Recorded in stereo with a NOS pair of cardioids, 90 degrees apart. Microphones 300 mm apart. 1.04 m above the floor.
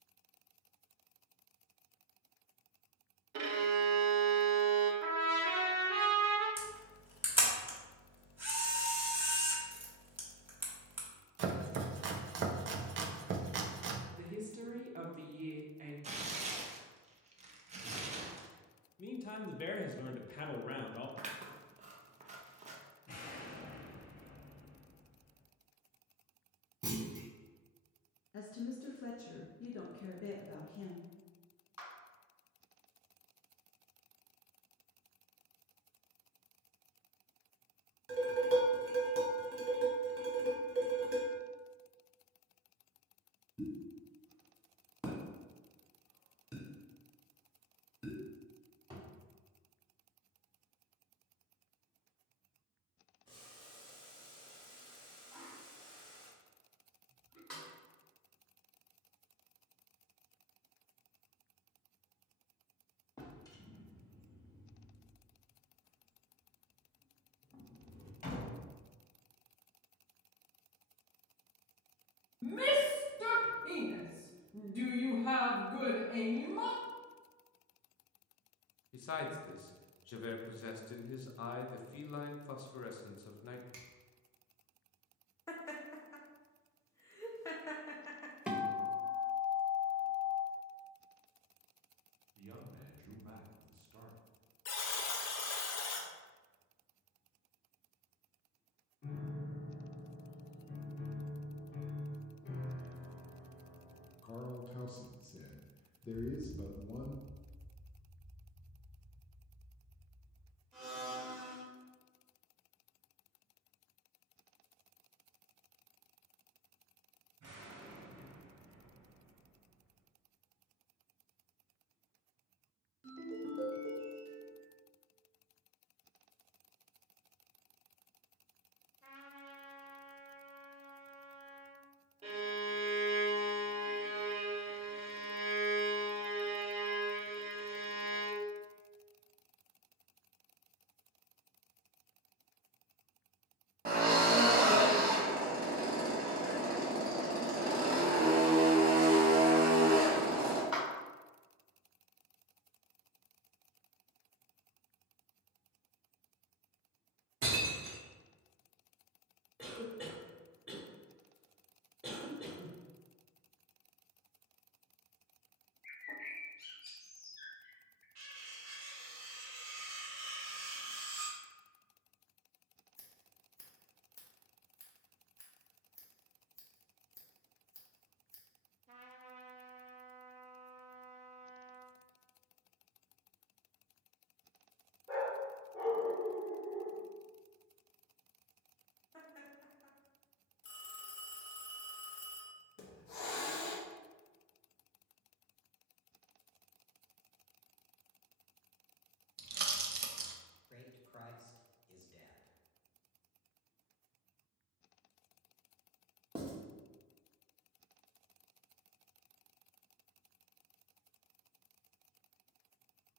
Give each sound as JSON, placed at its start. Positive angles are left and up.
{"t": 3.3, "sound": "a violin", "azimuth_deg": -65, "distance_m": 0.6}
{"t": 5.0, "sound": "a trumpet", "azimuth_deg": -70, "distance_m": 1.0}
{"t": 6.6, "sound": "a camera shutter", "azimuth_deg": -5, "distance_m": 1.2}
{"t": 11.4, "sound": "chopping", "azimuth_deg": -40, "distance_m": 0.5}
{"t": 14.1, "sound": "a woman speaking", "azimuth_deg": -25, "distance_m": 0.9}
{"t": 16.0, "sound": "tearing paper", "azimuth_deg": -25, "distance_m": 0.6}
{"t": 19.0, "sound": "a man speaking", "azimuth_deg": 30, "distance_m": 0.6}
{"t": 21.2, "sound": "scissors", "azimuth_deg": -25, "distance_m": 0.5}
{"t": 23.1, "sound": "an explosion", "azimuth_deg": 30, "distance_m": 0.8}
{"t": 26.8, "sound": "a clunk", "azimuth_deg": -15, "distance_m": 0.6}
{"t": 28.3, "sound": "a woman speaking", "azimuth_deg": 55, "distance_m": 0.7}
{"t": 31.8, "sound": "a clap", "azimuth_deg": -10, "distance_m": 1.6}
{"t": 38.1, "sound": "dishes clattering", "azimuth_deg": -45, "distance_m": 1.2}
{"t": 43.6, "sound": "a pop", "azimuth_deg": 0, "distance_m": 1.7}
{"t": 48.9, "sound": "a thud", "azimuth_deg": -15, "distance_m": 1.4}
{"t": 53.2, "sound": "boiling", "azimuth_deg": -15, "distance_m": 1.3}
{"t": 55.3, "sound": "a whoosh", "azimuth_deg": -5, "distance_m": 1.5}
{"t": 57.5, "sound": "a snare drum", "azimuth_deg": 5, "distance_m": 1.3}
{"t": 63.2, "sound": "a drawer", "azimuth_deg": 10, "distance_m": 0.8}
{"t": 68.2, "sound": "a door slam", "azimuth_deg": 25, "distance_m": 1.2}
{"t": 72.4, "sound": "a shout", "azimuth_deg": 10, "distance_m": 0.7}
{"t": 78.9, "sound": "a man speaking", "azimuth_deg": 60, "distance_m": 0.6}
{"t": 83.7, "sound": "a finger snap", "azimuth_deg": -60, "distance_m": 0.8}
{"t": 85.5, "sound": "laughter", "azimuth_deg": 10, "distance_m": 0.9}
{"t": 88.5, "sound": "a guitar", "azimuth_deg": -5, "distance_m": 0.6}
{"t": 92.3, "sound": "a man speaking", "azimuth_deg": -65, "distance_m": 0.9}
{"t": 94.7, "sound": "a buzzer", "azimuth_deg": 60, "distance_m": 0.7}
{"t": 99.0, "sound": "a piano", "azimuth_deg": 40, "distance_m": 1.0}
{"t": 104.2, "sound": "a man speaking", "azimuth_deg": 20, "distance_m": 0.5}
{"t": 106.1, "sound": "an explosion", "azimuth_deg": 0, "distance_m": 1.6}
{"t": 110.7, "sound": "a blender", "azimuth_deg": 0, "distance_m": 1.4}
{"t": 117.4, "sound": "an explosion", "azimuth_deg": -60, "distance_m": 1.2}
{"t": 123.0, "sound": "a ringtone", "azimuth_deg": -45, "distance_m": 1.1}
{"t": 129.0, "sound": "a trumpet", "azimuth_deg": -5, "distance_m": 1.3}
{"t": 132.2, "sound": "a violin", "azimuth_deg": -20, "distance_m": 0.9}
{"t": 143.8, "sound": "a drill", "azimuth_deg": -30, "distance_m": 1.2}
{"t": 150.7, "sound": "a clap", "azimuth_deg": -5, "distance_m": 1.4}
{"t": 157.4, "sound": "breaking glass", "azimuth_deg": -45, "distance_m": 1.0}
{"t": 159.6, "sound": "a cough", "azimuth_deg": -5, "distance_m": 1.4}
{"t": 165.8, "sound": "a bird", "azimuth_deg": 35, "distance_m": 0.6}
{"t": 168.2, "sound": "cutlery clinking", "azimuth_deg": -65, "distance_m": 1.0}
{"t": 173.0, "sound": "scissors", "azimuth_deg": 10, "distance_m": 0.9}
{"t": 178.9, "sound": "a trumpet", "azimuth_deg": -25, "distance_m": 0.6}
{"t": 185.1, "sound": "a dog barking", "azimuth_deg": -10, "distance_m": 1.3}
{"t": 189.1, "sound": "laughter", "azimuth_deg": 10, "distance_m": 1.5}
{"t": 190.6, "sound": "a phone ringing", "azimuth_deg": 60, "distance_m": 1.3}
{"t": 192.8, "sound": "a hiss", "azimuth_deg": 70, "distance_m": 0.8}
{"t": 199.4, "sound": "a pop", "azimuth_deg": -35, "distance_m": 0.5}
{"t": 200.7, "sound": "a man speaking", "azimuth_deg": 25, "distance_m": 1.2}
{"t": 206.3, "sound": "writing", "azimuth_deg": -20, "distance_m": 1.0}